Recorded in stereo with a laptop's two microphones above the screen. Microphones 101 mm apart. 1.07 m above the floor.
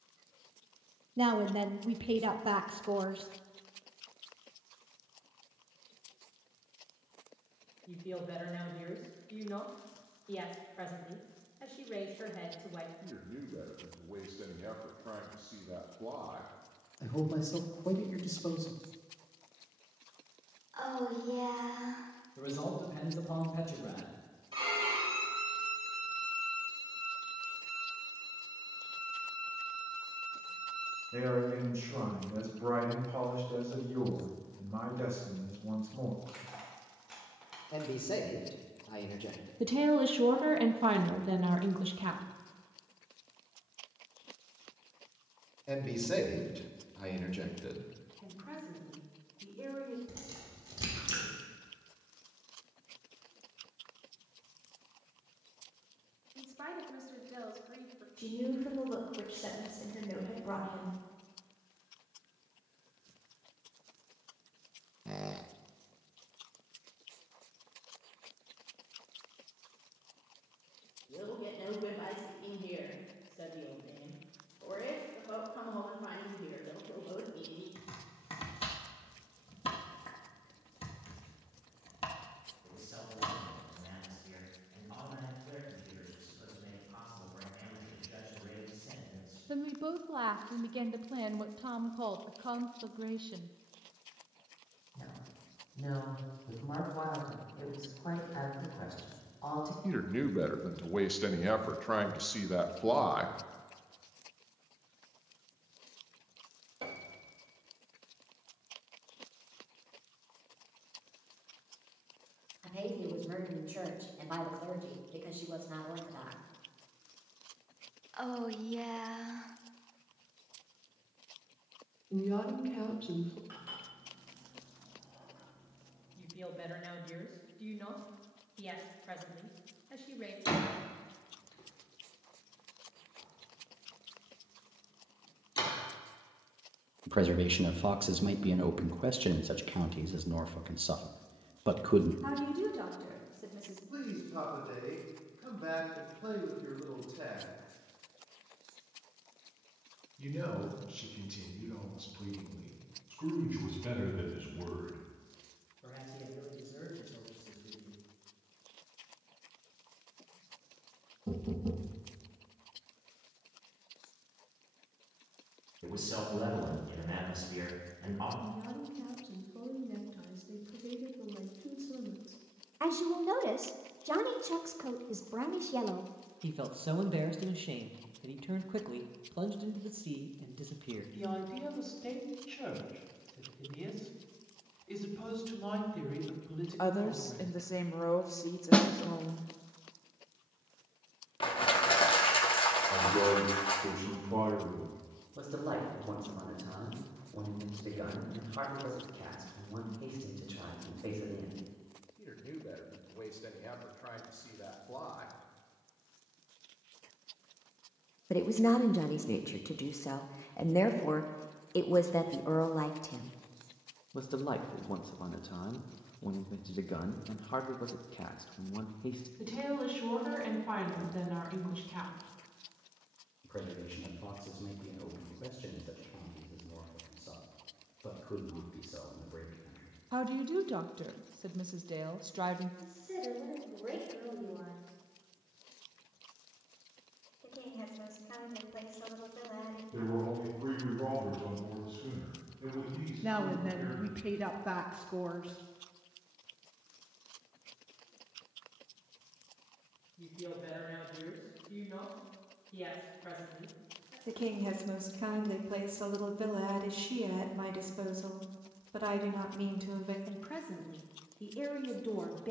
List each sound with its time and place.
1.2 s a woman speaking: 70° right (ahead or behind), 0.5 m
7.9 s a woman speaking: 15° left (ahead or behind), 2.5 m
13.0 s a man speaking: 40° right (ahead or behind), 1.0 m
17.0 s a man speaking: 35° left (ahead or behind), 1.7 m
20.7 s a woman speaking: 45° right (ahead or behind), 3.5 m
22.4 s a man speaking: 35° left (ahead or behind), 3 m
24.5 s a violin: 80° right, 4.5 m
31.1 s a man speaking: 30° right (ahead or behind), 4.5 m
36.2 s crushing: 5° right (ahead or behind), 4.5 m
37.7 s a man speaking: 60° left (ahead or behind), 1.3 m
39.6 s a woman speaking: 80° right, 0.8 m
45.7 s a man speaking: 5° left (ahead or behind), 2.5 m
48.2 s a woman speaking: 25° right (ahead or behind), 4.5 m
50.1 s a crack: 50° right (ahead or behind), 2 m
56.4 s a woman speaking: 40° right (ahead or behind), 2 m
58.2 s a woman speaking: 20° left (ahead or behind), 2 m
65.0 s a squeak: 10° right (ahead or behind), 0.6 m
71.1 s a man speaking: 65° left (ahead or behind), 1.8 m
77.8 s chopping: 85° left, 1.2 m
82.6 s a man speaking: 50° right (ahead or behind), 3.5 m
89.5 s a woman speaking: 55° right (ahead or behind), 0.5 m
95.0 s a woman speaking: 55° left (ahead or behind), 3.5 m
99.8 s a man speaking: centre (ahead or behind), 0.5 m
106.8 s a piano: 70° right (ahead or behind), 1.2 m
112.6 s a woman speaking: 20° right (ahead or behind), 2.5 m
118.1 s a woman speaking: 5° right (ahead or behind), 0.8 m
122.1 s a woman speaking: 15° left (ahead or behind), 2.5 m
123.5 s dishes clattering: 30° right (ahead or behind), 4.5 m
126.2 s a woman speaking: 10° left (ahead or behind), 1.1 m
130.4 s a door slam: 55° left (ahead or behind), 2.5 m
137.1 s a man speaking: 75° right (ahead or behind), 0.6 m
142.2 s a woman speaking: 45° right (ahead or behind), 1.2 m
143.9 s a man speaking: 85° right, 4 m
150.2 s a man speaking: 10° right (ahead or behind), 5 m
153.1 s a man speaking: 20° right (ahead or behind), 4.5 m
155.8 s a man speaking: 40° left (ahead or behind), 3.5 m
161.3 s knocking: 45° right (ahead or behind), 1.0 m
165.8 s a man speaking: 55° right (ahead or behind), 4 m
168.4 s a woman speaking: 30° right (ahead or behind), 1.3 m
172.8 s a woman speaking: 30° right (ahead or behind), 0.6 m
176.4 s a man speaking: 70° right (ahead or behind), 0.7 m
181.1 s a woman speaking: 5° left (ahead or behind), 3 m
186.8 s a woman speaking: 35° left (ahead or behind), 0.7 m
188.7 s a snare drum: 15° left (ahead or behind), 0.6 m
191.4 s crushing: 65° left (ahead or behind), 0.8 m
192.9 s a man speaking: 40° right (ahead or behind), 3 m
195.3 s a man speaking: 60° right (ahead or behind), 2.5 m
202.2 s a man speaking: 35° left (ahead or behind), 1.7 m
208.3 s a woman speaking: 30° left (ahead or behind), 0.6 m
214.1 s a man speaking: 55° left (ahead or behind), 0.7 m
219.4 s a woman speaking: 15° right (ahead or behind), 4 m
223.4 s a man speaking: 30° left (ahead or behind), 1.8 m
230.1 s a woman speaking: 55° right (ahead or behind), 0.6 m
232.8 s a woman speaking: 5° right (ahead or behind), 1.5 m
237.4 s a woman speaking: 40° left (ahead or behind), 2.5 m
239.9 s a man speaking: 65° right (ahead or behind), 5 m
243.2 s a woman speaking: 10° right (ahead or behind), 0.7 m
250.2 s a woman speaking: 20° left (ahead or behind), 4.5 m
254.3 s a woman speaking: 65° right (ahead or behind), 1.2 m
260.3 s a woman speaking: 15° left (ahead or behind), 1.3 m